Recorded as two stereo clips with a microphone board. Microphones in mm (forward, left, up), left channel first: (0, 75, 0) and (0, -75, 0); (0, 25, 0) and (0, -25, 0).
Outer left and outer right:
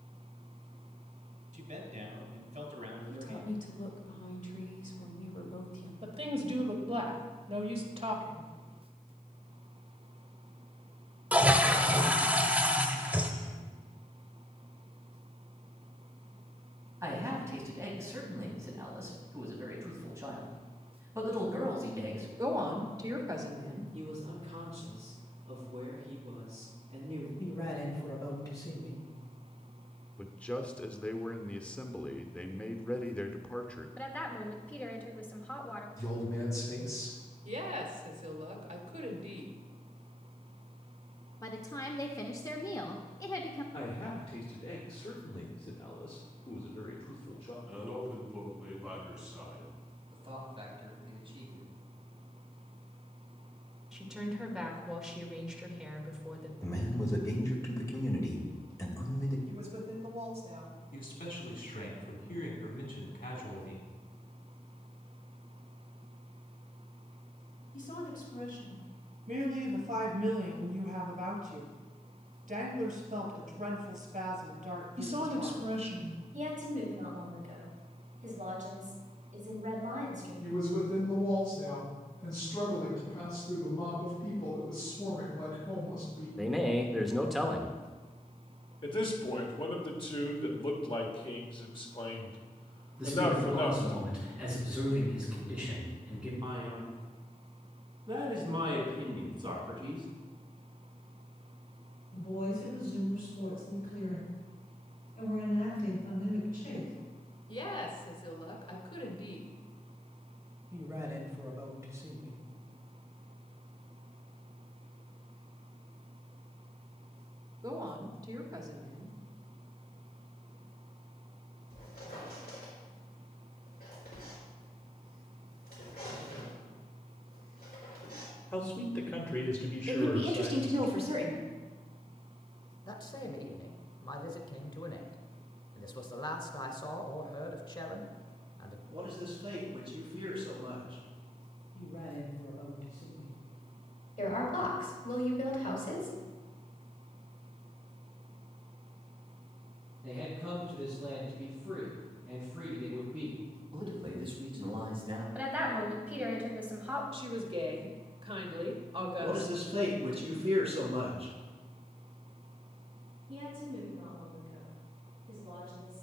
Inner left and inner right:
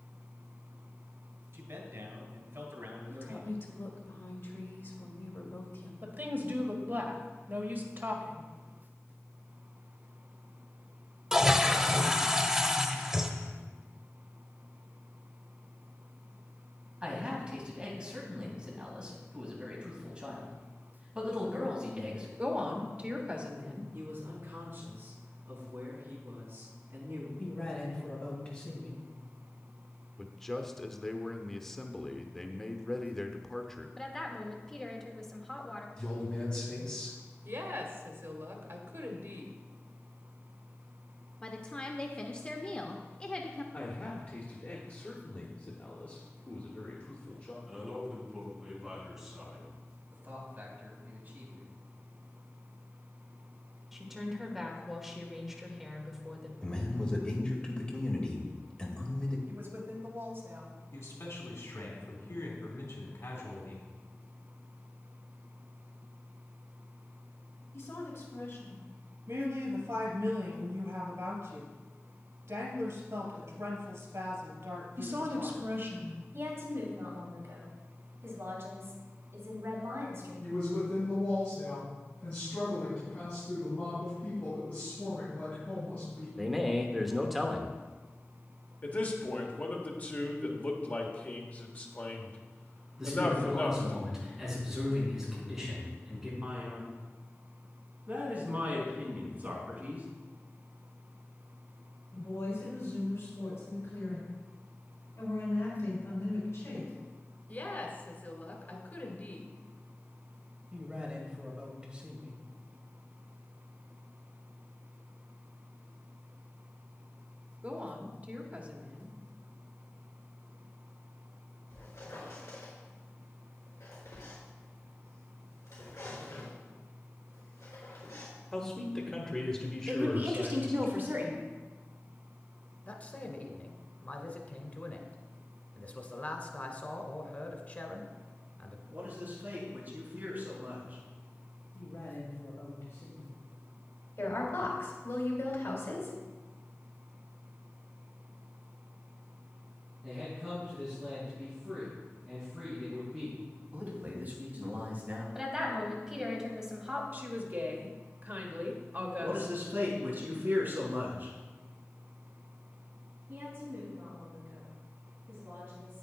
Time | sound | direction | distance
1.5 | a man speaking | 55° right (ahead or behind) | 2.5 m
3.1 | a woman speaking | 55° left (ahead or behind) | 2 m
6.0 | a woman speaking | 45° right (ahead or behind) | 1.6 m
11.3 | a toilet flushing | 10° right (ahead or behind) | 0.7 m
17.0 | a man speaking | 20° right (ahead or behind) | 3 m
22.4 | a woman speaking | 25° right (ahead or behind) | 1.5 m
23.9 | a man speaking | 45° right (ahead or behind) | 4.5 m
27.4 | a man speaking | 25° left (ahead or behind) | 3.5 m
30.2 | a man speaking | 10° left (ahead or behind) | 0.8 m
34.0 | a woman speaking | 10° left (ahead or behind) | 1.1 m
36.0 | a man speaking | 20° left (ahead or behind) | 3.5 m
37.5 | a woman speaking | 55° right (ahead or behind) | 1.4 m
41.4 | a woman speaking | 20° left (ahead or behind) | 0.7 m
43.7 | a man speaking | 35° left (ahead or behind) | 1.3 m
47.7 | a man speaking | 5° right (ahead or behind) | 4 m
50.1 | a man speaking | 35° right (ahead or behind) | 3 m
53.9 | a woman speaking | 5° right (ahead or behind) | 1.7 m
56.6 | a man speaking | 20° left (ahead or behind) | 2 m
59.5 | a woman speaking | 50° right (ahead or behind) | 2.5 m
60.9 | a man speaking | 75° left (ahead or behind) | 3 m
67.7 | a woman speaking | 65° left (ahead or behind) | 3 m
69.3 | a woman speaking | 65° right (ahead or behind) | 3 m
75.0 | a woman speaking | 50° right (ahead or behind) | 2 m
76.3 | a woman speaking | 60° right (ahead or behind) | 3.5 m
80.4 | a woman speaking | 30° left (ahead or behind) | 4.5 m
86.4 | a man speaking | centre (ahead or behind) | 0.8 m
88.8 | a man speaking | 35° left (ahead or behind) | 1.5 m
93.0 | a man speaking | 5° right (ahead or behind) | 5 m
96.4 | a man speaking | 30° right (ahead or behind) | 3.5 m
102.1 | a woman speaking | 75° left (ahead or behind) | 4.5 m
107.5 | a woman speaking | 35° left (ahead or behind) | 1.9 m
110.7 | a man speaking | 20° right (ahead or behind) | 2.5 m
117.6 | a woman speaking | 30° right (ahead or behind) | 1.4 m
121.7 | a squeak | 80° left | 4.5 m
128.5 | a man speaking | 20° left (ahead or behind) | 1.4 m
129.9 | a woman speaking | 40° right (ahead or behind) | 1.1 m
132.8 | a man speaking | 30° left (ahead or behind) | 1.2 m
138.9 | a man speaking | 35° right (ahead or behind) | 4.5 m
141.8 | a man speaking | 60° left (ahead or behind) | 1.9 m
144.2 | a woman speaking | 60° left (ahead or behind) | 2.5 m
150.0 | a man speaking | 5° right (ahead or behind) | 4.5 m
153.7 | a man speaking | 35° right (ahead or behind) | 3 m
155.3 | a woman speaking | 10° right (ahead or behind) | 2.5 m
157.1 | a woman speaking | 40° right (ahead or behind) | 1.4 m
159.2 | a man speaking | 40° right (ahead or behind) | 3.5 m
163.3 | a woman speaking | 35° right (ahead or behind) | 4 m